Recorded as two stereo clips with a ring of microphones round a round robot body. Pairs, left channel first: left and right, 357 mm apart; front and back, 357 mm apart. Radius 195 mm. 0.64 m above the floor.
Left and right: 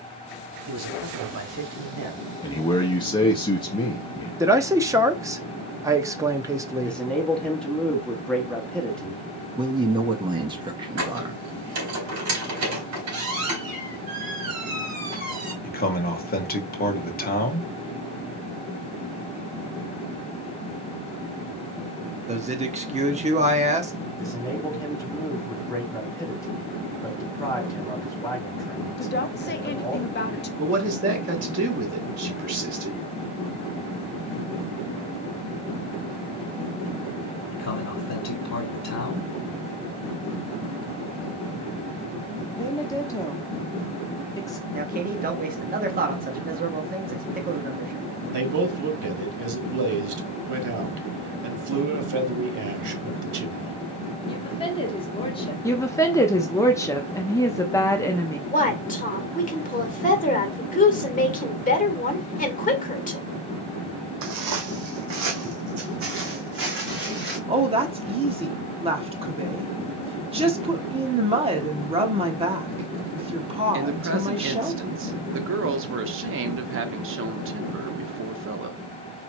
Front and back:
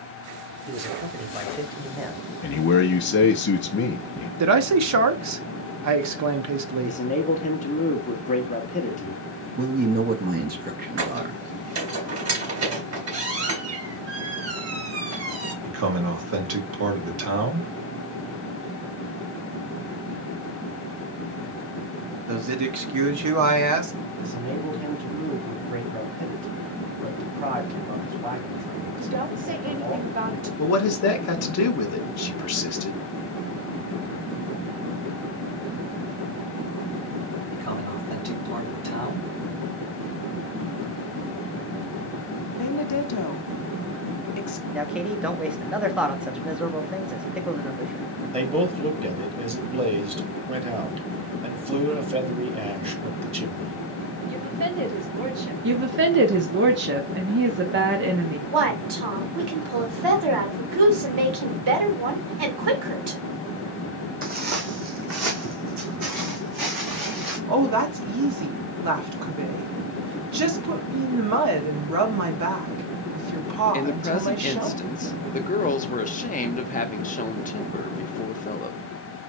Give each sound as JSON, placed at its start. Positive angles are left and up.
{"t": 0.7, "sound": "a man speaking", "azimuth_deg": -125, "distance_m": 1.8}
{"t": 2.4, "sound": "a man speaking", "azimuth_deg": 25, "distance_m": 0.6}
{"t": 4.4, "sound": "a man speaking", "azimuth_deg": -170, "distance_m": 0.9}
{"t": 6.8, "sound": "a man speaking", "azimuth_deg": 10, "distance_m": 1.0}
{"t": 9.6, "sound": "a man speaking", "azimuth_deg": -155, "distance_m": 0.9}
{"t": 11.0, "sound": "a squeak", "azimuth_deg": -130, "distance_m": 3.0}
{"t": 15.6, "sound": "a man speaking", "azimuth_deg": 145, "distance_m": 1.3}
{"t": 22.3, "sound": "a man speaking", "azimuth_deg": -160, "distance_m": 1.2}
{"t": 24.2, "sound": "a man speaking", "azimuth_deg": 170, "distance_m": 2.0}
{"t": 29.0, "sound": "a woman speaking", "azimuth_deg": 130, "distance_m": 0.7}
{"t": 30.6, "sound": "a man speaking", "azimuth_deg": -30, "distance_m": 0.9}
{"t": 37.5, "sound": "a man speaking", "azimuth_deg": 125, "distance_m": 2.0}
{"t": 42.5, "sound": "a woman speaking", "azimuth_deg": 10, "distance_m": 0.9}
{"t": 44.7, "sound": "a man speaking", "azimuth_deg": -95, "distance_m": 0.8}
{"t": 48.3, "sound": "a man speaking", "azimuth_deg": -110, "distance_m": 1.6}
{"t": 54.3, "sound": "a woman speaking", "azimuth_deg": 165, "distance_m": 1.8}
{"t": 55.6, "sound": "a woman speaking", "azimuth_deg": 165, "distance_m": 0.8}
{"t": 58.5, "sound": "a woman speaking", "azimuth_deg": 160, "distance_m": 1.7}
{"t": 64.2, "sound": "footsteps", "azimuth_deg": -115, "distance_m": 1.5}
{"t": 67.5, "sound": "a woman speaking", "azimuth_deg": -160, "distance_m": 1.5}
{"t": 73.7, "sound": "a woman speaking", "azimuth_deg": -60, "distance_m": 0.7}